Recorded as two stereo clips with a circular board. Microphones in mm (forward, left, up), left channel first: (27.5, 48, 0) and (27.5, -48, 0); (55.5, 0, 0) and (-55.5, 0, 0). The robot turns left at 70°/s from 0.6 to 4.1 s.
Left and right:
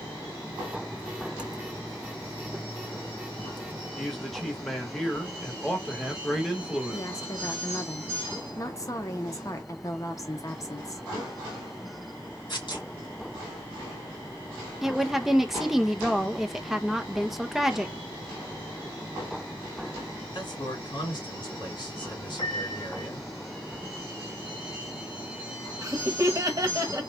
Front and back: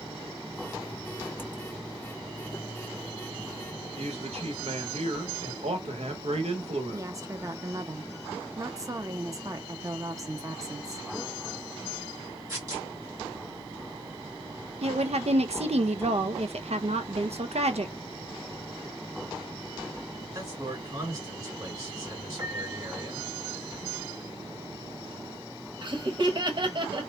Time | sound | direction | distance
4.0 | a man speaking | 175° right | 1.3 m
6.9 | a woman speaking | 130° left | 0.8 m
12.5 | tearing paper | 125° left | 2.5 m
14.8 | a woman speaking | 175° right | 0.6 m
20.3 | a man speaking | 130° left | 2.5 m
22.4 | a piano | 120° left | 1.0 m
25.8 | laughter | 140° right | 1.1 m